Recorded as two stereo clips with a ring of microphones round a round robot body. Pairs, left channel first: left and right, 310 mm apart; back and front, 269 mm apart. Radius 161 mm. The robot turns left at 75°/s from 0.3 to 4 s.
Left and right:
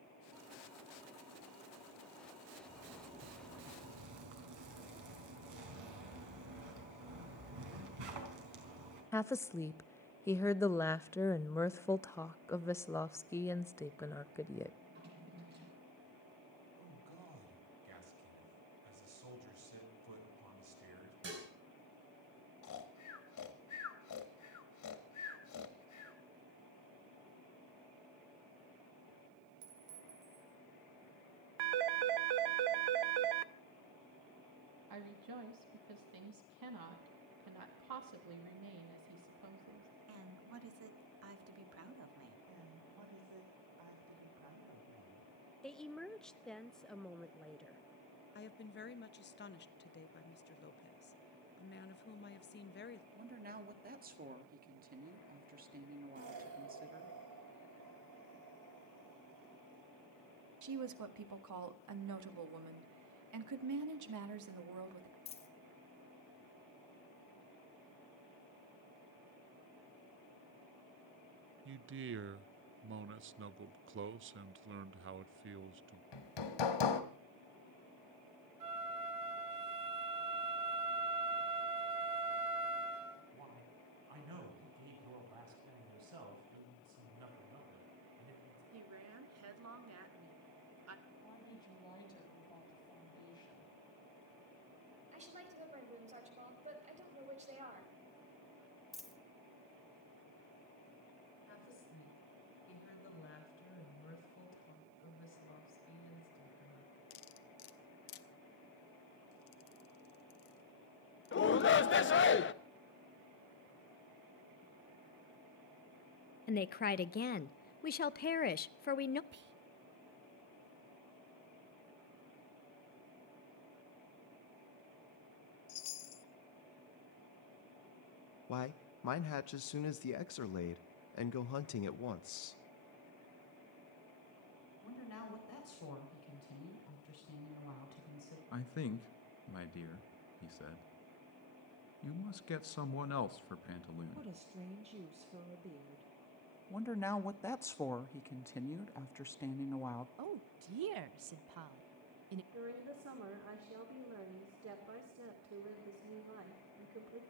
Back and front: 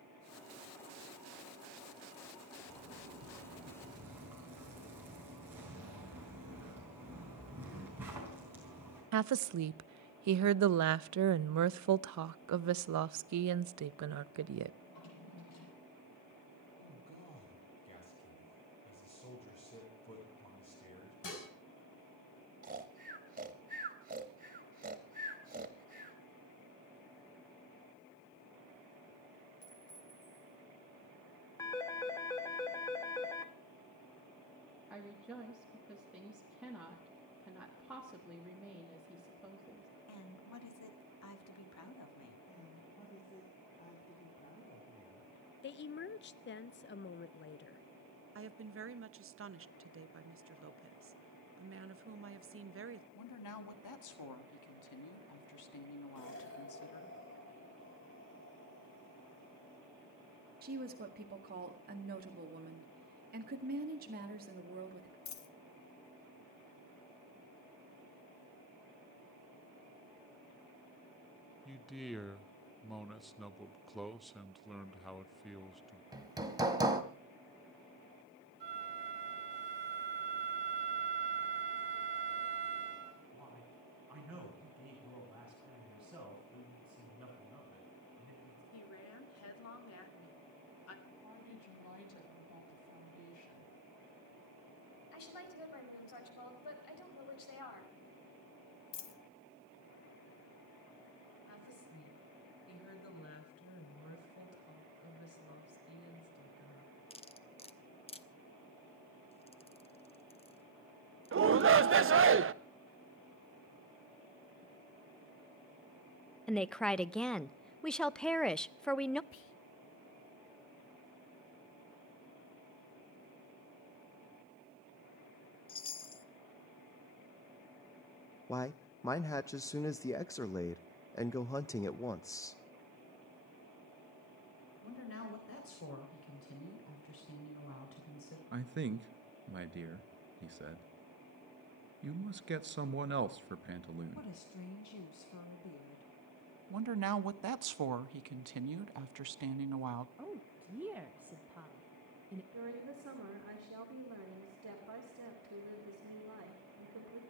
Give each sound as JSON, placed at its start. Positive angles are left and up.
{"t": 2.6, "sound": "a zipper", "azimuth_deg": 20, "distance_m": 4.5}
{"t": 9.1, "sound": "a woman speaking", "azimuth_deg": 10, "distance_m": 0.5}
{"t": 14.8, "sound": "a drawer", "azimuth_deg": -150, "distance_m": 7.5}
{"t": 16.8, "sound": "a man speaking", "azimuth_deg": -105, "distance_m": 5.0}
{"t": 21.2, "sound": "dishes clattering", "azimuth_deg": -145, "distance_m": 4.5}
{"t": 22.6, "sound": "snoring", "azimuth_deg": 60, "distance_m": 2.0}
{"t": 29.6, "sound": "a clink", "azimuth_deg": -110, "distance_m": 5.5}
{"t": 31.6, "sound": "a phone ringing", "azimuth_deg": -100, "distance_m": 0.8}
{"t": 34.9, "sound": "a woman speaking", "azimuth_deg": -85, "distance_m": 2.0}
{"t": 40.1, "sound": "a woman speaking", "azimuth_deg": -140, "distance_m": 1.7}
{"t": 42.5, "sound": "a woman speaking", "azimuth_deg": -110, "distance_m": 2.5}
{"t": 45.6, "sound": "a woman speaking", "azimuth_deg": 175, "distance_m": 0.5}
{"t": 48.4, "sound": "a woman speaking", "azimuth_deg": 35, "distance_m": 1.0}
{"t": 53.1, "sound": "a woman speaking", "azimuth_deg": -155, "distance_m": 1.8}
{"t": 56.1, "sound": "an explosion", "azimuth_deg": -125, "distance_m": 2.5}
{"t": 60.6, "sound": "a woman speaking", "azimuth_deg": -60, "distance_m": 1.8}
{"t": 65.2, "sound": "a dropped coin", "azimuth_deg": 160, "distance_m": 1.5}
{"t": 71.7, "sound": "a man speaking", "azimuth_deg": -90, "distance_m": 0.6}
{"t": 76.1, "sound": "hammering", "azimuth_deg": 80, "distance_m": 1.8}
{"t": 78.6, "sound": "a flute", "azimuth_deg": -60, "distance_m": 4.5}
{"t": 83.3, "sound": "a man speaking", "azimuth_deg": -85, "distance_m": 9.0}
{"t": 88.7, "sound": "a woman speaking", "azimuth_deg": -135, "distance_m": 2.5}
{"t": 91.1, "sound": "a woman speaking", "azimuth_deg": 170, "distance_m": 7.0}
{"t": 95.1, "sound": "a woman speaking", "azimuth_deg": -160, "distance_m": 5.0}
{"t": 98.9, "sound": "a dropped coin", "azimuth_deg": 180, "distance_m": 1.7}
{"t": 101.5, "sound": "a woman speaking", "azimuth_deg": 145, "distance_m": 6.0}
{"t": 107.1, "sound": "cutlery clinking", "azimuth_deg": 110, "distance_m": 1.0}
{"t": 111.3, "sound": "a shout", "azimuth_deg": 40, "distance_m": 1.0}
{"t": 116.5, "sound": "a woman speaking", "azimuth_deg": 95, "distance_m": 0.6}
{"t": 119.3, "sound": "whispering", "azimuth_deg": -145, "distance_m": 0.8}
{"t": 125.7, "sound": "a chime", "azimuth_deg": 115, "distance_m": 0.7}
{"t": 128.5, "sound": "a man speaking", "azimuth_deg": 100, "distance_m": 0.6}
{"t": 134.8, "sound": "a woman speaking", "azimuth_deg": 140, "distance_m": 3.5}
{"t": 138.5, "sound": "a man speaking", "azimuth_deg": 50, "distance_m": 1.1}
{"t": 144.2, "sound": "a woman speaking", "azimuth_deg": -160, "distance_m": 1.2}
{"t": 146.7, "sound": "a woman speaking", "azimuth_deg": 5, "distance_m": 0.9}
{"t": 150.2, "sound": "a woman speaking", "azimuth_deg": -85, "distance_m": 0.5}
{"t": 152.5, "sound": "a woman speaking", "azimuth_deg": -45, "distance_m": 2.5}